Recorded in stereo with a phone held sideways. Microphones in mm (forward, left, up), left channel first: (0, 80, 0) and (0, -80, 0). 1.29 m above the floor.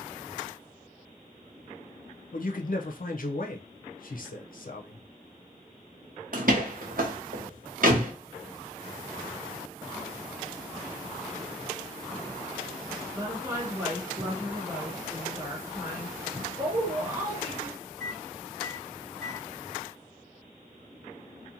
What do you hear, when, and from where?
2.3 s a man speaking: 65° left (ahead or behind), 0.6 m
6.3 s a door slam: 65° right (ahead or behind), 0.7 m
13.2 s a woman speaking: 20° right (ahead or behind), 1.1 m
18.0 s a microwave: 5° left (ahead or behind), 0.9 m